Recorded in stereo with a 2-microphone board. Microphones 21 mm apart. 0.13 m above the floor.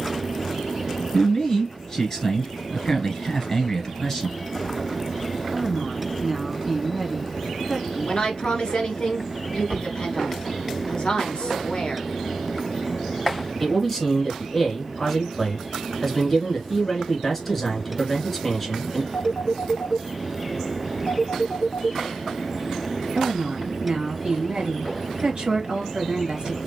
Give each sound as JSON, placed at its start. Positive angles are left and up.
{"t": 1.1, "sound": "a man speaking", "side_deg": 25, "distance_m": 1.6}
{"t": 5.5, "sound": "a woman speaking", "side_deg": -5, "distance_m": 1.2}
{"t": 8.0, "sound": "a woman speaking", "side_deg": 45, "distance_m": 1.6}
{"t": 13.6, "sound": "a man speaking", "side_deg": 5, "distance_m": 2.0}
{"t": 19.1, "sound": "a phone ringing", "side_deg": 10, "distance_m": 1.0}
{"t": 23.1, "sound": "a woman speaking", "side_deg": -40, "distance_m": 2.5}